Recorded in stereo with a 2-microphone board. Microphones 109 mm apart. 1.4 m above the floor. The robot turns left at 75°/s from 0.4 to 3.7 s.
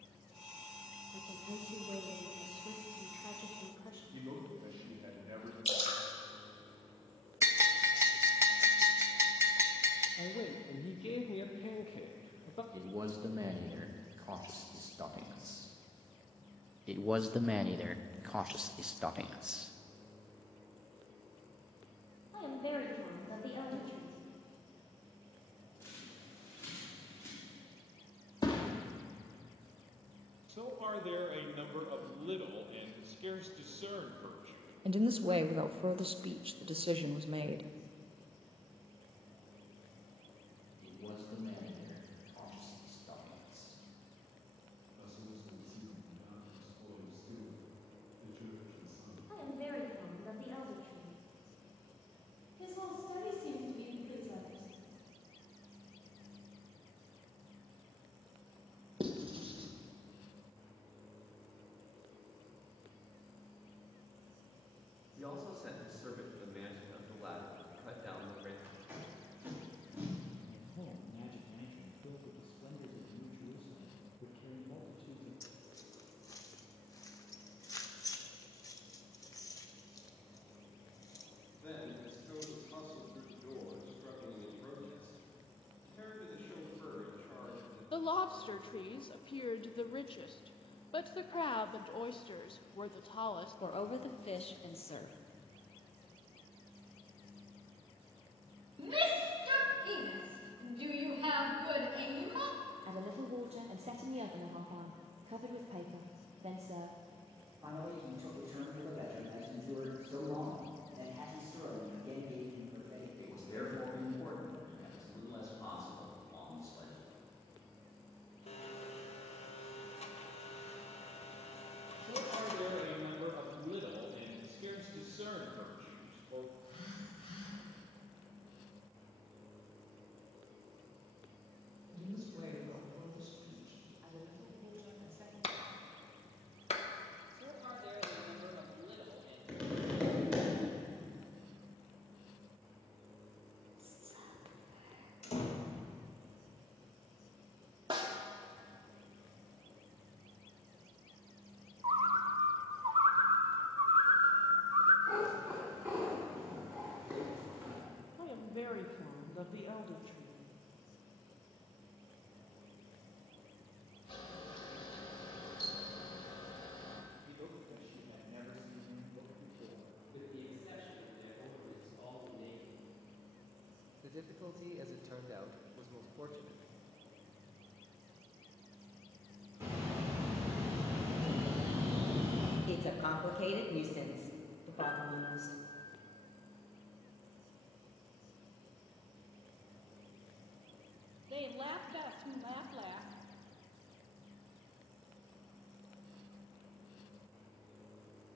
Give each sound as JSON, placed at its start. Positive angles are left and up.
{"t": 1.1, "sound": "a woman speaking", "azimuth_deg": -25, "distance_m": 2.0}
{"t": 4.1, "sound": "a man speaking", "side_deg": -45, "distance_m": 2.5}
{"t": 5.7, "sound": "dripping", "side_deg": 70, "distance_m": 1.5}
{"t": 7.4, "sound": "a bell", "side_deg": -25, "distance_m": 0.8}
{"t": 10.2, "sound": "a man speaking", "side_deg": 60, "distance_m": 0.7}
{"t": 12.7, "sound": "a man speaking", "side_deg": -35, "distance_m": 1.2}
{"t": 16.9, "sound": "a man speaking", "side_deg": -5, "distance_m": 0.6}
{"t": 22.3, "sound": "a woman speaking", "side_deg": 50, "distance_m": 2.5}
{"t": 23.7, "sound": "breathing", "side_deg": -5, "distance_m": 1.4}
{"t": 25.8, "sound": "a bird", "side_deg": 25, "distance_m": 4.0}
{"t": 28.4, "sound": "a thud", "side_deg": 40, "distance_m": 1.2}
{"t": 30.5, "sound": "a man speaking", "side_deg": -75, "distance_m": 1.0}
{"t": 34.9, "sound": "a woman speaking", "side_deg": -60, "distance_m": 0.6}
{"t": 40.8, "sound": "a man speaking", "side_deg": 70, "distance_m": 2.5}
{"t": 45.0, "sound": "a man speaking", "side_deg": -65, "distance_m": 2.5}
{"t": 49.3, "sound": "a woman speaking", "side_deg": 15, "distance_m": 1.6}
{"t": 52.6, "sound": "a woman speaking", "side_deg": 55, "distance_m": 4.0}
{"t": 59.0, "sound": "writing", "side_deg": -55, "distance_m": 1.1}
{"t": 65.2, "sound": "a man speaking", "side_deg": -5, "distance_m": 2.5}
{"t": 68.6, "sound": "tape being pulled", "side_deg": -20, "distance_m": 2.5}
{"t": 70.4, "sound": "a man speaking", "side_deg": 55, "distance_m": 1.0}
{"t": 75.4, "sound": "keys jangling", "side_deg": 30, "distance_m": 0.8}
{"t": 81.6, "sound": "a man speaking", "side_deg": 15, "distance_m": 3.0}
{"t": 87.9, "sound": "a woman speaking", "side_deg": 50, "distance_m": 0.5}
{"t": 93.6, "sound": "a woman speaking", "side_deg": 65, "distance_m": 0.7}
{"t": 98.8, "sound": "a shout", "side_deg": -50, "distance_m": 1.5}
{"t": 102.8, "sound": "a woman speaking", "side_deg": -75, "distance_m": 0.8}
{"t": 107.6, "sound": "a man speaking", "side_deg": -25, "distance_m": 3.5}
{"t": 113.2, "sound": "a man speaking", "side_deg": 30, "distance_m": 4.5}
{"t": 118.5, "sound": "a blender", "side_deg": 75, "distance_m": 0.9}
{"t": 122.0, "sound": "a man speaking", "side_deg": -80, "distance_m": 1.3}
{"t": 126.5, "sound": "a phone buzzing", "side_deg": 60, "distance_m": 2.5}
{"t": 131.9, "sound": "a woman speaking", "side_deg": -35, "distance_m": 5.5}
{"t": 134.0, "sound": "a woman speaking", "side_deg": -20, "distance_m": 2.5}
{"t": 135.4, "sound": "a clap", "side_deg": 75, "distance_m": 1.0}
{"t": 137.3, "sound": "a man speaking", "side_deg": -65, "distance_m": 2.0}
{"t": 139.5, "sound": "tapping", "side_deg": 10, "distance_m": 3.0}
{"t": 143.8, "sound": "whispering", "side_deg": -60, "distance_m": 1.2}
{"t": 145.2, "sound": "a door slam", "side_deg": 85, "distance_m": 1.4}
{"t": 147.9, "sound": "a snare drum", "side_deg": -50, "distance_m": 1.3}
{"t": 151.8, "sound": "a bird", "side_deg": -60, "distance_m": 0.6}
{"t": 155.1, "sound": "a cat meowing", "side_deg": -15, "distance_m": 4.0}
{"t": 158.2, "sound": "a woman speaking", "side_deg": 55, "distance_m": 1.1}
{"t": 164.1, "sound": "a camera shutter", "side_deg": 50, "distance_m": 1.6}
{"t": 167.3, "sound": "a man speaking", "side_deg": -75, "distance_m": 1.8}
{"t": 170.1, "sound": "a man speaking", "side_deg": 50, "distance_m": 3.0}
{"t": 174.0, "sound": "a man speaking", "side_deg": -30, "distance_m": 1.1}
{"t": 179.6, "sound": "a bird", "side_deg": -25, "distance_m": 4.0}
{"t": 182.7, "sound": "a woman speaking", "side_deg": 80, "distance_m": 1.4}
{"t": 184.8, "sound": "a piano", "side_deg": 70, "distance_m": 1.1}
{"t": 191.3, "sound": "a woman speaking", "side_deg": -55, "distance_m": 0.8}